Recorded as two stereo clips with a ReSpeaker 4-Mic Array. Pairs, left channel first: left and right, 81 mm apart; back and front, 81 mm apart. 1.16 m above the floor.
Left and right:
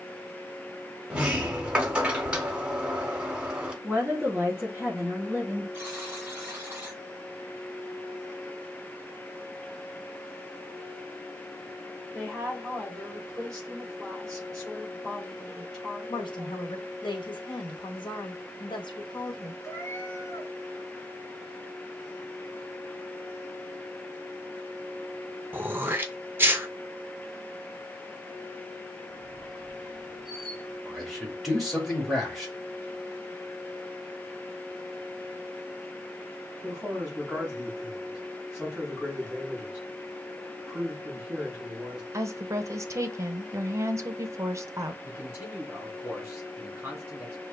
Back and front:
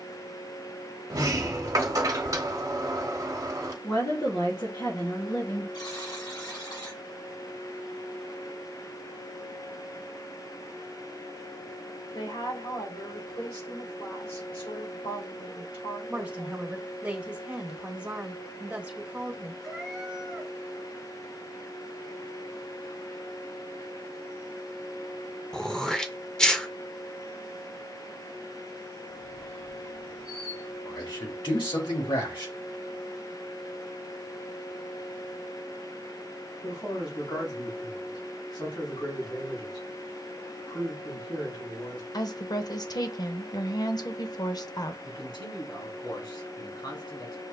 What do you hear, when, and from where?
1.1 s a sliding door: 20° right, 0.8 m
3.8 s a woman speaking: 160° right, 2.5 m
5.7 s a buzzer: 160° right, 1.8 m
12.1 s a woman speaking: straight behind, 3 m
16.1 s a woman speaking: 75° left, 1.3 m
19.6 s a cat meowing: 95° left, 1.2 m
25.5 s throat clearing: 110° right, 0.5 m
29.1 s a squeak: 175° right, 1.7 m
30.9 s a man speaking: straight behind, 2.0 m
36.6 s a man speaking: 170° right, 3.5 m
42.1 s a woman speaking: 145° right, 0.6 m
45.0 s a man speaking: 165° right, 2.5 m